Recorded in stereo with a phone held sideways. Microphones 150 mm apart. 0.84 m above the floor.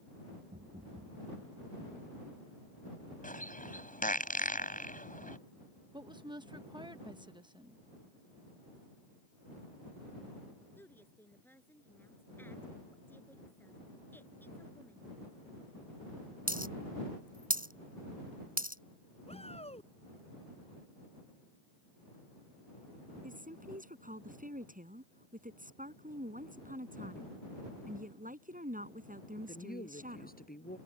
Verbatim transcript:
What was most required by Citizen? Ludius being the person announced, and what do you think, sir? It is a woman. His symphonies recall the fairy tale with its sparkling once upon a time, and yet, like it or not, without their mysterious shadow. The music used to be walked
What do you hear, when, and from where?
0.5 s knocking: 55° right (ahead or behind)
3.2 s a bird: 65° left (ahead or behind)
5.9 s a woman speaking: 30° right (ahead or behind)
10.8 s a woman speaking: 15° left (ahead or behind)
16.5 s a dropped coin: 75° right (ahead or behind)
19.3 s a shout: 45° left (ahead or behind)
23.2 s a woman speaking: 65° right (ahead or behind)
29.4 s a woman speaking: 80° left